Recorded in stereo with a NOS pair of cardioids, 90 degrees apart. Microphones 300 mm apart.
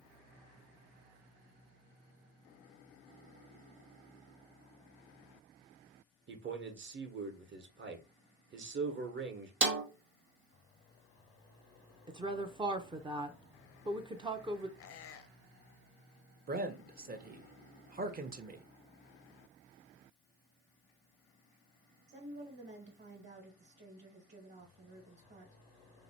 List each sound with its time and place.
6.3 s a man speaking: 40° right, 1.2 m
9.6 s a snare drum: 40° right, 0.9 m
12.1 s a woman speaking: 15° right, 0.6 m
14.8 s a squeak: 55° left, 0.5 m
16.5 s a man speaking: 30° right, 0.9 m
22.1 s a woman speaking: 30° right, 1.3 m